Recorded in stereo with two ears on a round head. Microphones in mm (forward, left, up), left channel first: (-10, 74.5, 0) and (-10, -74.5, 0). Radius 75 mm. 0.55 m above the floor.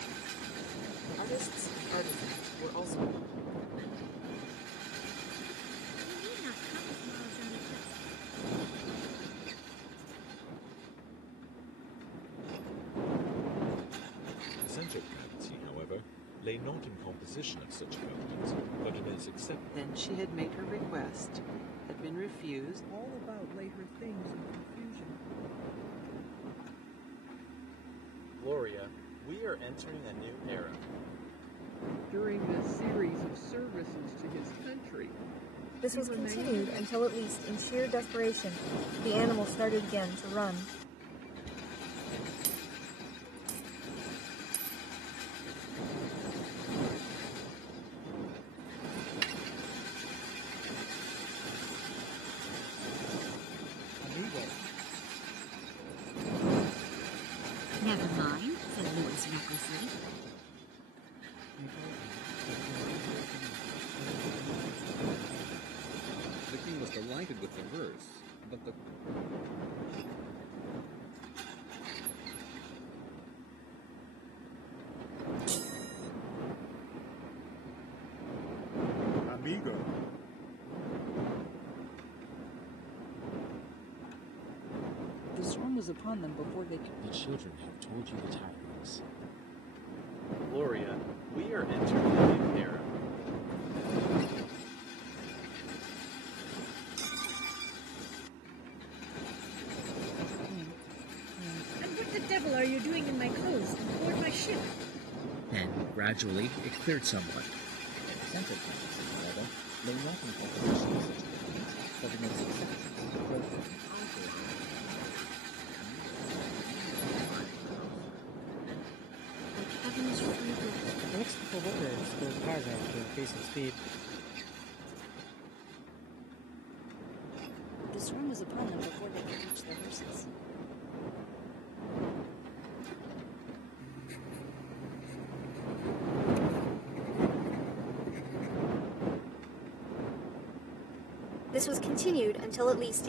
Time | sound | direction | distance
1.2 | a woman speaking | 45° left (ahead or behind) | ?
6.0 | a woman speaking | 75° right (ahead or behind) | ?
14.6 | a man speaking | 55° left (ahead or behind) | ?
19.7 | a woman speaking | 5° right (ahead or behind) | ?
22.9 | a woman speaking | 15° right (ahead or behind) | ?
28.4 | a man speaking | 25° right (ahead or behind) | ?
32.1 | a woman speaking | 75° right (ahead or behind) | ?
35.8 | a woman speaking | 15° left (ahead or behind) | ?
41.5 | a dropped coin | 55° right (ahead or behind) | ?
49.2 | a snare drum | 65° right (ahead or behind) | ?
54.0 | a man speaking | 20° left (ahead or behind) | ?
57.8 | a woman speaking | 80° right | ?
61.6 | a man speaking | 80° right | ?
66.5 | a man speaking | 45° right (ahead or behind) | ?
75.5 | a chime | 35° right (ahead or behind) | ?
79.3 | a man speaking | 20° left (ahead or behind) | ?
85.3 | a woman speaking | 35° left (ahead or behind) | ?
87.0 | a woman speaking | 50° right (ahead or behind) | ?
90.5 | a man speaking | 5° right (ahead or behind) | ?
97.0 | dishes clattering | 20° right (ahead or behind) | ?
100.5 | a woman speaking | 10° right (ahead or behind) | ?
101.8 | a woman speaking | 65° right (ahead or behind) | ?
105.5 | a man speaking | 70° right (ahead or behind) | ?
108.2 | a man speaking | 50° left (ahead or behind) | ?
113.9 | a man speaking | 75° left (ahead or behind) | ?
119.6 | a woman speaking | 30° right (ahead or behind) | ?
121.0 | a man speaking | 10° left (ahead or behind) | ?
127.8 | a woman speaking | 45° left (ahead or behind) | ?
133.8 | writing | 60° left (ahead or behind) | ?
141.5 | a woman speaking | 5° left (ahead or behind) | ?